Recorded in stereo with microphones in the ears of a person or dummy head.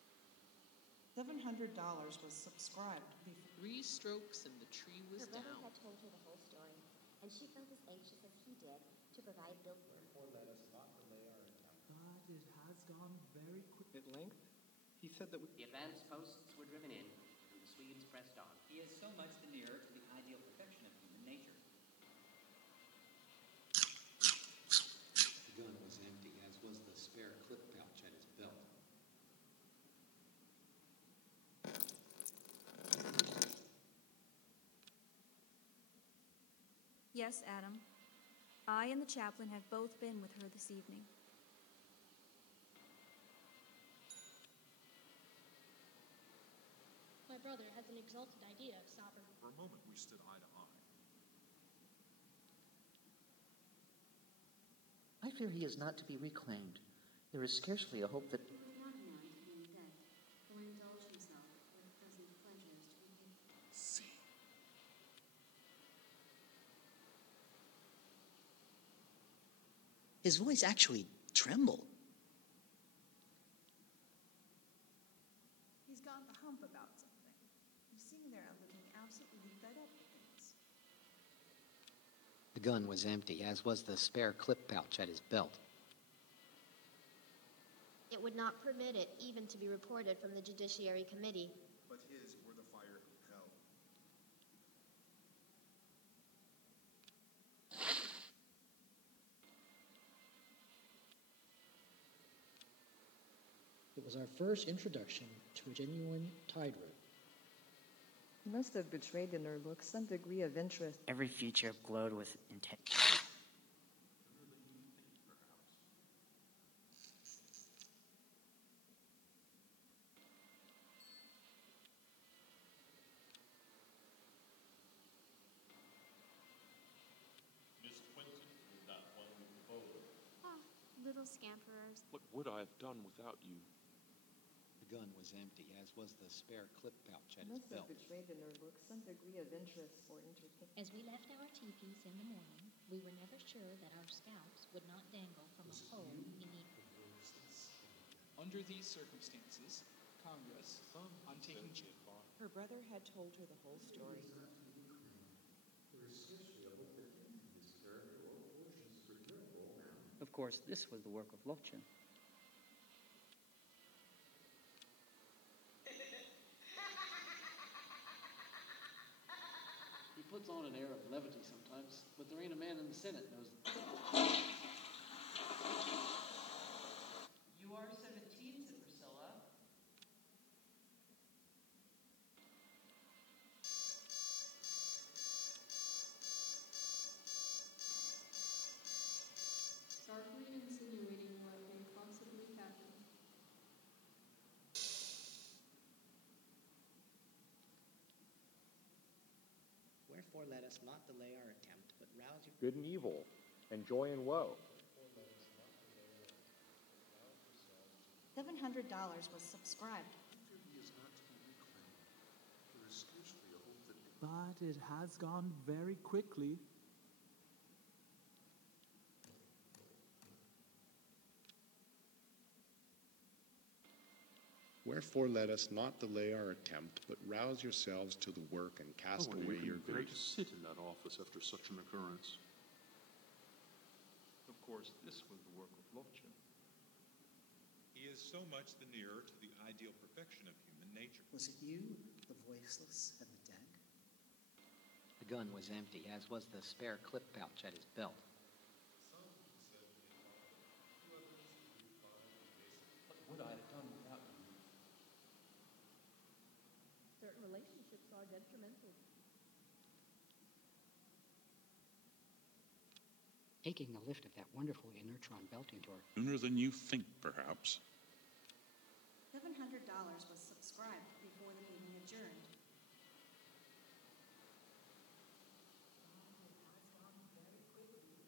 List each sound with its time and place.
1.2 s a woman speaking: 40° right (ahead or behind), 2 m
3.6 s a woman speaking: 60° left (ahead or behind), 1.8 m
5.2 s a woman speaking: 25° right (ahead or behind), 2.5 m
9.9 s a man speaking: 30° right (ahead or behind), 6 m
11.9 s a man speaking: 70° right (ahead or behind), 1.9 m
13.9 s a man speaking: 15° left (ahead or behind), 1.8 m
15.6 s a man speaking: 10° right (ahead or behind), 4.5 m
18.7 s a man speaking: 45° right (ahead or behind), 3.5 m
23.7 s chewing: 70° right (ahead or behind), 1.3 m
25.5 s a man speaking: 50° right (ahead or behind), 5 m
31.6 s dripping: 60° left (ahead or behind), 1.3 m
37.1 s a woman speaking: 40° left (ahead or behind), 0.6 m
44.1 s a bell: 50° right (ahead or behind), 2.5 m
47.3 s a woman speaking: 30° right (ahead or behind), 3 m
49.4 s a man speaking: 80° right, 1.8 m
55.2 s a man speaking: 25° right (ahead or behind), 1.1 m
58.5 s a woman speaking: 65° right (ahead or behind), 4 m
63.4 s whispering: 80° right, 0.6 m
70.2 s a man speaking: 55° left (ahead or behind), 0.5 m
75.9 s a woman speaking: 55° left (ahead or behind), 3 m
82.5 s a man speaking: 50° left (ahead or behind), 0.5 m
88.1 s a woman speaking: 70° right (ahead or behind), 1.2 m
91.9 s a man speaking: 65° left (ahead or behind), 3 m
97.7 s a whoosh: 5° right (ahead or behind), 0.6 m
104.0 s a man speaking: 35° right (ahead or behind), 0.9 m
108.5 s a woman speaking: 15° left (ahead or behind), 0.7 m
111.1 s a man speaking: 10° right (ahead or behind), 0.6 m
112.9 s tearing paper: centre (ahead or behind), 0.7 m
114.2 s a man speaking: 20° left (ahead or behind), 6.5 m
116.9 s a camera shutter: 60° right (ahead or behind), 6.5 m
121.0 s a bell: 20° right (ahead or behind), 8.5 m
127.8 s a man speaking: 55° left (ahead or behind), 7.5 m
130.4 s a woman speaking: 85° right, 0.8 m
132.1 s a man speaking: 5° left (ahead or behind), 0.7 m
134.8 s a man speaking: 45° left (ahead or behind), 1.2 m
137.4 s a woman speaking: 15° left (ahead or behind), 2 m
140.8 s a woman speaking: 25° right (ahead or behind), 1.9 m
145.6 s a man speaking: 60° right (ahead or behind), 4.5 m
148.4 s a man speaking: 45° left (ahead or behind), 2.5 m
150.8 s a man speaking: 20° left (ahead or behind), 2 m
152.4 s a woman speaking: 40° right (ahead or behind), 1.2 m
153.7 s a man speaking: 75° right (ahead or behind), 5.5 m
160.2 s a man speaking: 10° right (ahead or behind), 0.9 m
165.8 s laughter: 15° left (ahead or behind), 6 m
170.2 s a man speaking: 5° left (ahead or behind), 3 m
173.7 s a toilet flushing: 25° left (ahead or behind), 0.9 m
177.5 s a woman speaking: 10° right (ahead or behind), 9.5 m
183.6 s an alarm clock: 60° left (ahead or behind), 10 m
190.1 s a woman speaking: 50° left (ahead or behind), 4.5 m
194.8 s frying: 55° right (ahead or behind), 3 m
200.1 s a man speaking: 45° right (ahead or behind), 2 m
202.6 s a man speaking: 15° left (ahead or behind), 0.6 m
204.7 s a man speaking: 30° left (ahead or behind), 9 m
208.4 s a woman speaking: 20° left (ahead or behind), 2.5 m
210.3 s a man speaking: 80° left, 4 m
214.2 s a man speaking: 65° right (ahead or behind), 0.5 m
219.2 s knocking: 85° left, 8 m
224.8 s a man speaking: 45° right (ahead or behind), 0.8 m
229.2 s a man speaking: 30° right (ahead or behind), 0.9 m
234.5 s a man speaking: centre (ahead or behind), 1.6 m
237.9 s a man speaking: 45° right (ahead or behind), 1.8 m
241.3 s a man speaking: 55° left (ahead or behind), 2.5 m
245.2 s a man speaking: 5° right (ahead or behind), 1.1 m
249.0 s a man speaking: 60° right (ahead or behind), 7.5 m
253.1 s a man speaking: 30° left (ahead or behind), 7.5 m
257.2 s a woman speaking: 50° right (ahead or behind), 1.4 m
263.6 s a man speaking: 5° left (ahead or behind), 0.8 m
266.2 s a man speaking: 40° right (ahead or behind), 0.6 m
269.3 s a woman speaking: 55° right (ahead or behind), 3 m
276.0 s a man speaking: 50° left (ahead or behind), 6.5 m